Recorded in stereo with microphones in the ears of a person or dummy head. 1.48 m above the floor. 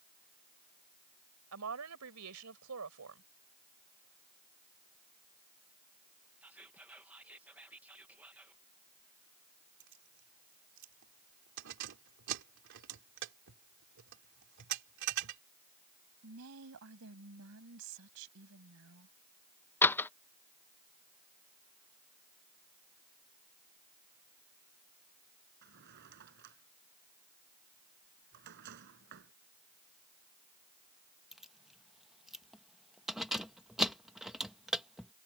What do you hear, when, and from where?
1.5 s a woman speaking: 90° right
6.4 s whispering: 10° right (ahead or behind)
9.8 s keys jangling: 60° right (ahead or behind)
16.2 s a woman speaking: 75° right (ahead or behind)
19.8 s a door slam: 10° left (ahead or behind)
25.6 s a drawer: 55° right (ahead or behind)
31.3 s keys jangling: centre (ahead or behind)